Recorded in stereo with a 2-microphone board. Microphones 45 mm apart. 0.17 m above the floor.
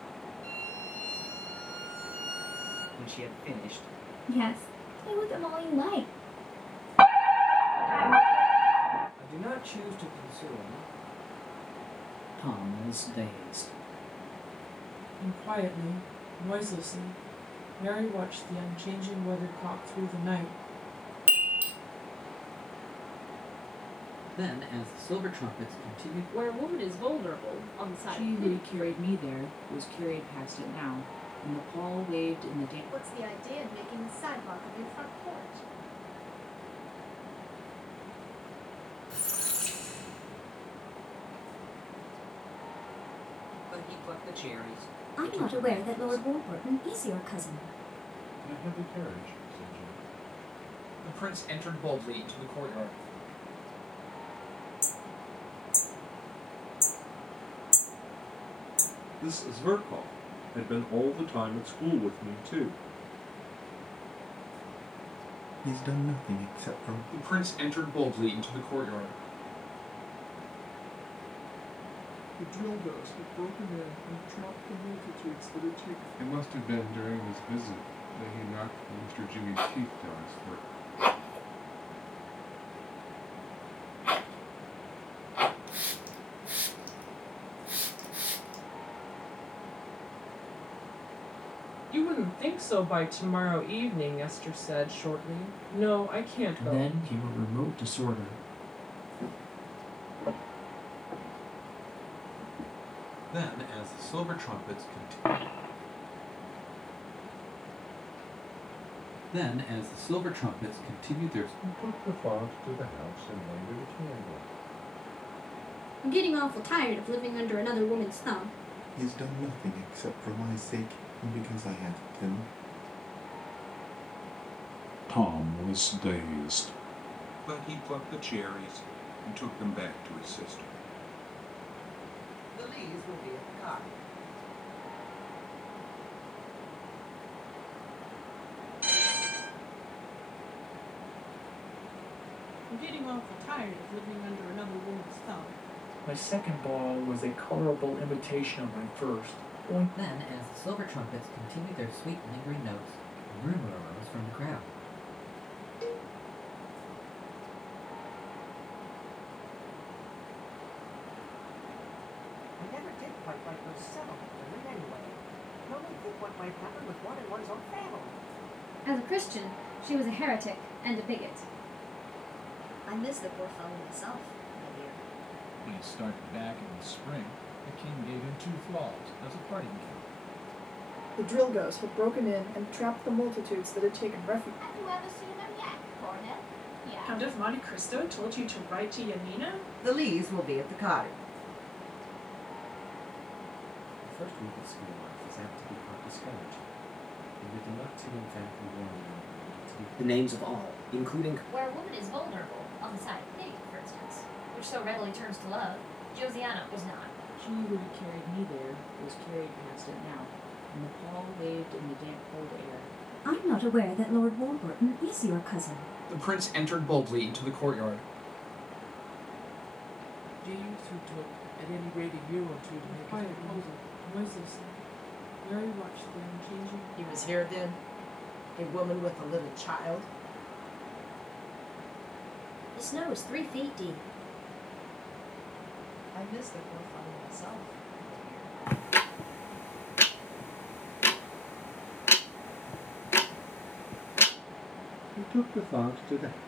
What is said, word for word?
When she had finished. Yes. Play with them all you like. I do not choose to consume. Tom was dazed. And quietly, noiselessly, Mary watched the unchanging weathercock through the night. Then, as the silver trumpets continued... Where a woman is vulnerable on the side she of the... She who carried me there was carried past it now, and the pall waved in the damp... What's the idea of making the sidewalk of your front porch? But he plucked the cherries. I'm not aware that Lord Warburton is your cousin. In a heavy carriage, said Jane. The prince entered boldly into the courtyard. This Zverkov had been all the time at school with me, too. He's done nothing except for... The prince entered boldly into the courtyard. The drill dust had broken in and trapped the multitudes that had taken... It must have been during this visit that he knocked Mister Jimmy's teeth down his throat. You wouldn't think so by tomorrow evening, Esther said shortly. No, I can't go. And then came a remote disorder. Then, as the silver trumpets continued... Then, as the silver trumpets continued their... He took the fox to the house and lighted a candle. I'm getting awful tired of living under another woman's thumb. He's done nothing except for my sake. Because I have him. Tom was dazed. But he plucked the cherries and took them back to his sister. The leaves will be at the cottage. I'm getting awful tired of living under another woman's thumb. My second ball was a colorable imitation of my first. Then, as the silver trumpets continued their sweet, lingering notes, a murmur arose from the crowd. I never did quite like those settlement women anyway. You only think what might happen with one in one's own family. As a Christian, she was a heretic and a bigot. I miss the poor fellow myself, my dear. When he started back in the spring, the king gave him two flaws as a parting gift. The drill ghost had broken in and trapped the multitudes that had taken refuge. Have you ever seen him yet, Cornet? Yeah. Count of Monte Cristo told you to write to Yanina? The Lees will be at the cottage. The first week of school life is apt to be quite discouraging, and with the Noctillion family warning to be the names of all, including where a woman is vulnerable, on the side of pity, for instance, which so readily turns to love. Josiana was not. She who had carried me there was carried past it now, and the pall waved in the damp cold air. I'm not aware that Lord Warburton is your cousin. The prince entered boldly into the courtyard. James, who took at any rate a year or two to make a proposal, noiselessly, Mary watched the unchanging... He was here then? A woman with a little child? The snow is three feet deep. I miss the poor fellow myself. He took the fox to the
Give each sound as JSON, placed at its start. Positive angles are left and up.
{"t": 0.4, "sound": "a violin", "side_deg": 60, "distance_m": 2.5}
{"t": 3.0, "sound": "a man speaking", "side_deg": -35, "distance_m": 1.1}
{"t": 4.3, "sound": "a woman speaking", "side_deg": 60, "distance_m": 2.5}
{"t": 7.0, "sound": "a fire alarm", "side_deg": -25, "distance_m": 2.5}
{"t": 9.2, "sound": "a man speaking", "side_deg": -35, "distance_m": 2.5}
{"t": 12.4, "sound": "a man speaking", "side_deg": 55, "distance_m": 2.5}
{"t": 15.2, "sound": "a woman speaking", "side_deg": -50, "distance_m": 2.5}
{"t": 21.3, "sound": "a chime", "side_deg": -45, "distance_m": 0.8}
{"t": 24.4, "sound": "a man speaking", "side_deg": -30, "distance_m": 2.5}
{"t": 26.3, "sound": "a woman speaking", "side_deg": -45, "distance_m": 2.0}
{"t": 28.1, "sound": "a woman speaking", "side_deg": 40, "distance_m": 1.4}
{"t": 32.9, "sound": "a woman speaking", "side_deg": -50, "distance_m": 3.0}
{"t": 39.1, "sound": "a squeak", "side_deg": 10, "distance_m": 0.7}
{"t": 43.7, "sound": "a man speaking", "side_deg": -30, "distance_m": 1.6}
{"t": 45.2, "sound": "a woman speaking", "side_deg": 5, "distance_m": 1.3}
{"t": 48.4, "sound": "a man speaking", "side_deg": -40, "distance_m": 3.0}
{"t": 51.0, "sound": "a man speaking", "side_deg": 50, "distance_m": 2.5}
{"t": 54.8, "sound": "hammering", "side_deg": 70, "distance_m": 0.6}
{"t": 59.2, "sound": "a man speaking", "side_deg": -25, "distance_m": 2.5}
{"t": 65.6, "sound": "a man speaking", "side_deg": 45, "distance_m": 1.4}
{"t": 67.1, "sound": "a man speaking", "side_deg": 25, "distance_m": 2.0}
{"t": 72.4, "sound": "a woman speaking", "side_deg": 60, "distance_m": 2.0}
{"t": 76.2, "sound": "a man speaking", "side_deg": 30, "distance_m": 3.0}
{"t": 79.6, "sound": "a zipper", "side_deg": 30, "distance_m": 1.7}
{"t": 85.7, "sound": "a hiss", "side_deg": -40, "distance_m": 0.8}
{"t": 91.9, "sound": "a woman speaking", "side_deg": 45, "distance_m": 2.5}
{"t": 96.6, "sound": "a man speaking", "side_deg": 15, "distance_m": 2.0}
{"t": 99.2, "sound": "footsteps", "side_deg": -35, "distance_m": 2.5}
{"t": 103.3, "sound": "a man speaking", "side_deg": 10, "distance_m": 1.4}
{"t": 105.2, "sound": "a dropped coin", "side_deg": 70, "distance_m": 0.6}
{"t": 109.3, "sound": "a man speaking", "side_deg": -60, "distance_m": 3.5}
{"t": 111.6, "sound": "a man speaking", "side_deg": -45, "distance_m": 3.0}
{"t": 116.0, "sound": "a woman speaking", "side_deg": 45, "distance_m": 2.5}
{"t": 119.0, "sound": "a man speaking", "side_deg": -50, "distance_m": 2.5}
{"t": 125.1, "sound": "a man speaking", "side_deg": 15, "distance_m": 1.0}
{"t": 127.5, "sound": "a man speaking", "side_deg": 5, "distance_m": 1.9}
{"t": 132.6, "sound": "a woman speaking", "side_deg": 35, "distance_m": 3.0}
{"t": 138.8, "sound": "a bell", "side_deg": -45, "distance_m": 1.1}
{"t": 142.7, "sound": "a woman speaking", "side_deg": -50, "distance_m": 2.5}
{"t": 146.1, "sound": "a man speaking", "side_deg": 40, "distance_m": 2.5}
{"t": 150.0, "sound": "a man speaking", "side_deg": 50, "distance_m": 2.0}
{"t": 155.8, "sound": "a cowbell", "side_deg": 35, "distance_m": 1.2}
{"t": 162.6, "sound": "a man speaking", "side_deg": 40, "distance_m": 2.5}
{"t": 168.8, "sound": "a woman speaking", "side_deg": -60, "distance_m": 3.0}
{"t": 172.9, "sound": "a woman speaking", "side_deg": -25, "distance_m": 2.0}
{"t": 175.6, "sound": "a man speaking", "side_deg": 0, "distance_m": 1.6}
{"t": 181.2, "sound": "a woman speaking", "side_deg": -45, "distance_m": 3.0}
{"t": 184.6, "sound": "a woman speaking", "side_deg": 20, "distance_m": 1.6}
{"t": 187.1, "sound": "a woman speaking", "side_deg": -35, "distance_m": 3.5}
{"t": 189.8, "sound": "a woman speaking", "side_deg": -55, "distance_m": 1.8}
{"t": 194.1, "sound": "a man speaking", "side_deg": 50, "distance_m": 2.0}
{"t": 200.0, "sound": "a man speaking", "side_deg": 30, "distance_m": 2.5}
{"t": 201.5, "sound": "a woman speaking", "side_deg": -40, "distance_m": 3.5}
{"t": 207.4, "sound": "a woman speaking", "side_deg": -50, "distance_m": 2.5}
{"t": 213.2, "sound": "a woman speaking", "side_deg": 55, "distance_m": 1.7}
{"t": 216.1, "sound": "a man speaking", "side_deg": 0, "distance_m": 1.1}
{"t": 220.4, "sound": "a woman speaking", "side_deg": 30, "distance_m": 2.0}
{"t": 222.8, "sound": "a woman speaking", "side_deg": 35, "distance_m": 2.0}
{"t": 227.0, "sound": "a woman speaking", "side_deg": 15, "distance_m": 2.0}
{"t": 232.8, "sound": "a woman speaking", "side_deg": 0, "distance_m": 1.3}
{"t": 236.1, "sound": "a woman speaking", "side_deg": 40, "distance_m": 3.0}
{"t": 238.7, "sound": "ticking", "side_deg": 75, "distance_m": 0.5}
{"t": 245.2, "sound": "a man speaking", "side_deg": -25, "distance_m": 2.5}